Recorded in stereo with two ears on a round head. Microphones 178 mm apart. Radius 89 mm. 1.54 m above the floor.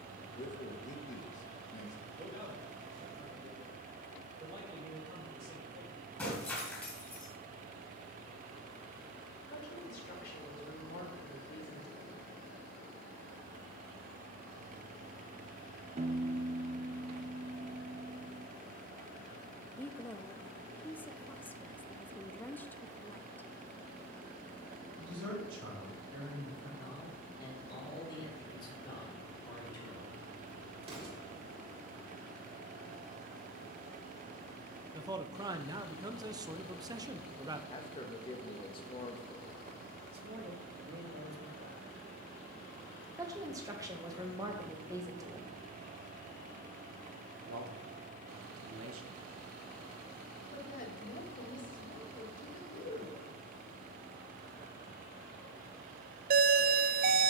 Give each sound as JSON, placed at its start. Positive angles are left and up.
{"t": 0.4, "sound": "a man speaking", "side_deg": 40, "distance_m": 2.0}
{"t": 2.1, "sound": "a man speaking", "side_deg": -25, "distance_m": 2.0}
{"t": 6.2, "sound": "breaking glass", "side_deg": 10, "distance_m": 4.0}
{"t": 9.5, "sound": "a woman speaking", "side_deg": 55, "distance_m": 6.0}
{"t": 16.0, "sound": "a piano", "side_deg": -35, "distance_m": 0.5}
{"t": 19.8, "sound": "a woman speaking", "side_deg": 10, "distance_m": 0.6}
{"t": 25.0, "sound": "a man speaking", "side_deg": -70, "distance_m": 6.0}
{"t": 26.8, "sound": "a man speaking", "side_deg": 20, "distance_m": 4.0}
{"t": 30.8, "sound": "an explosion", "side_deg": -30, "distance_m": 4.0}
{"t": 34.9, "sound": "a man speaking", "side_deg": -20, "distance_m": 0.7}
{"t": 37.7, "sound": "a man speaking", "side_deg": 25, "distance_m": 1.5}
{"t": 40.1, "sound": "a man speaking", "side_deg": -55, "distance_m": 2.5}
{"t": 43.2, "sound": "a woman speaking", "side_deg": -20, "distance_m": 1.6}
{"t": 47.5, "sound": "a man speaking", "side_deg": -80, "distance_m": 1.5}
{"t": 50.5, "sound": "a woman speaking", "side_deg": 45, "distance_m": 2.5}
{"t": 56.3, "sound": "a doorbell", "side_deg": -45, "distance_m": 0.5}